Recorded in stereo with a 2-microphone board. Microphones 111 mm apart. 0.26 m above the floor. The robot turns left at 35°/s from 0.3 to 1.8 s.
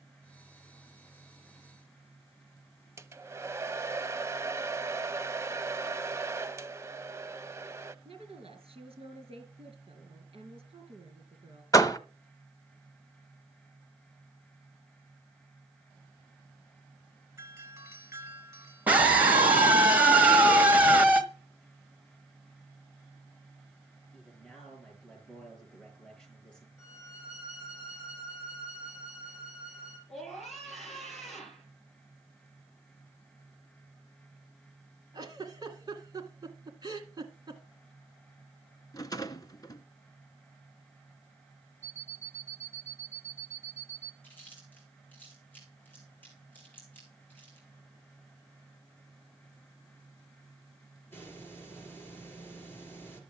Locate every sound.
3.0 s a hair dryer: 25° right (ahead or behind), 0.6 m
8.1 s a woman speaking: 60° right (ahead or behind), 3 m
11.7 s a door slam: 30° left (ahead or behind), 0.8 m
17.4 s a doorbell: 25° right (ahead or behind), 1.4 m
18.9 s a scream: 15° right (ahead or behind), 1.3 m
24.1 s a man speaking: 5° left (ahead or behind), 6 m
26.8 s a violin: 5° right (ahead or behind), 6 m
30.1 s a scream: centre (ahead or behind), 6 m
35.1 s a giggle: 40° right (ahead or behind), 1.8 m
38.9 s a rattle: 35° left (ahead or behind), 0.9 m
41.8 s an alarm clock: 25° right (ahead or behind), 0.8 m
44.2 s chewing: 15° left (ahead or behind), 3.5 m
51.1 s a hiss: 20° left (ahead or behind), 4.5 m